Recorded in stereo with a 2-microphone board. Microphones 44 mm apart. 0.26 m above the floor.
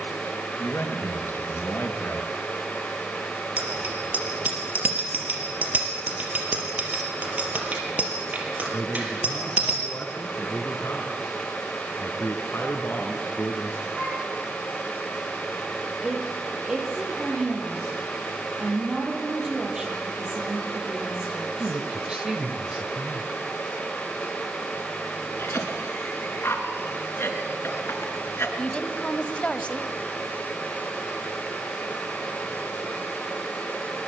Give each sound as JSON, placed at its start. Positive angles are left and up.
{"t": 0.6, "sound": "a man speaking", "side_deg": 65, "distance_m": 5.0}
{"t": 3.6, "sound": "a bicycle bell", "side_deg": -35, "distance_m": 4.5}
{"t": 8.7, "sound": "a man speaking", "side_deg": 60, "distance_m": 3.0}
{"t": 13.9, "sound": "a violin", "side_deg": -10, "distance_m": 8.0}
{"t": 16.0, "sound": "a woman speaking", "side_deg": -15, "distance_m": 6.5}
{"t": 21.6, "sound": "a woman speaking", "side_deg": -20, "distance_m": 1.4}
{"t": 25.4, "sound": "a cough", "side_deg": 70, "distance_m": 4.0}
{"t": 28.6, "sound": "a woman speaking", "side_deg": 25, "distance_m": 1.3}